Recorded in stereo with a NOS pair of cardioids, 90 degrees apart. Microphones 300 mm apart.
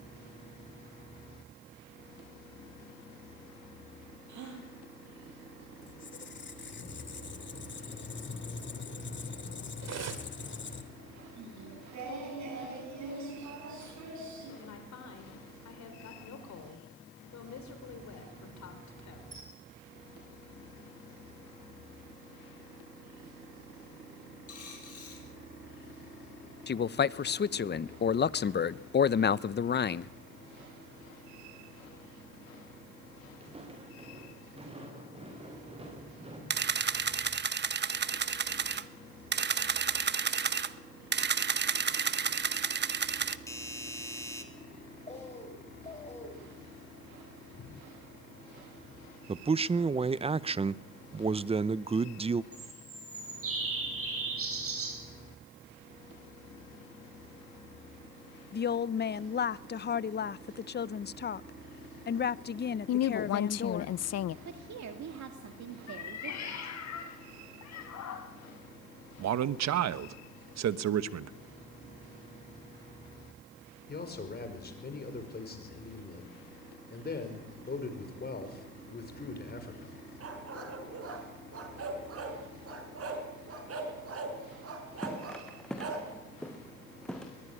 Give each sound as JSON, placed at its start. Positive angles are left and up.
{"t": 4.3, "sound": "a gasp", "azimuth_deg": -70, "distance_m": 8.5}
{"t": 5.8, "sound": "a squeak", "azimuth_deg": 35, "distance_m": 2.5}
{"t": 9.8, "sound": "cutlery clinking", "azimuth_deg": -60, "distance_m": 2.5}
{"t": 11.4, "sound": "singing", "azimuth_deg": -70, "distance_m": 8.5}
{"t": 14.6, "sound": "a woman speaking", "azimuth_deg": 65, "distance_m": 3.5}
{"t": 19.3, "sound": "a squeak", "azimuth_deg": -25, "distance_m": 8.5}
{"t": 24.5, "sound": "a dropped coin", "azimuth_deg": 50, "distance_m": 9.5}
{"t": 26.7, "sound": "a man speaking", "azimuth_deg": 35, "distance_m": 0.8}
{"t": 33.4, "sound": "footsteps", "azimuth_deg": -20, "distance_m": 8.5}
{"t": 36.5, "sound": "a camera shutter", "azimuth_deg": -35, "distance_m": 1.1}
{"t": 43.5, "sound": "a doorbell", "azimuth_deg": 10, "distance_m": 3.0}
{"t": 45.1, "sound": "a bird", "azimuth_deg": 20, "distance_m": 6.0}
{"t": 47.5, "sound": "breathing", "azimuth_deg": 45, "distance_m": 3.0}
{"t": 49.3, "sound": "a man speaking", "azimuth_deg": -20, "distance_m": 0.7}
{"t": 52.5, "sound": "a bird", "azimuth_deg": -50, "distance_m": 9.0}
{"t": 58.5, "sound": "a woman speaking", "azimuth_deg": 35, "distance_m": 0.7}
{"t": 62.9, "sound": "a woman speaking", "azimuth_deg": 55, "distance_m": 0.6}
{"t": 64.5, "sound": "a woman speaking", "azimuth_deg": -60, "distance_m": 2.0}
{"t": 65.9, "sound": "a cat meowing", "azimuth_deg": 65, "distance_m": 4.0}
{"t": 69.2, "sound": "a man speaking", "azimuth_deg": -60, "distance_m": 1.2}
{"t": 73.9, "sound": "a man speaking", "azimuth_deg": 35, "distance_m": 5.0}
{"t": 80.2, "sound": "a dog barking", "azimuth_deg": -50, "distance_m": 5.0}
{"t": 85.0, "sound": "footsteps", "azimuth_deg": 0, "distance_m": 5.0}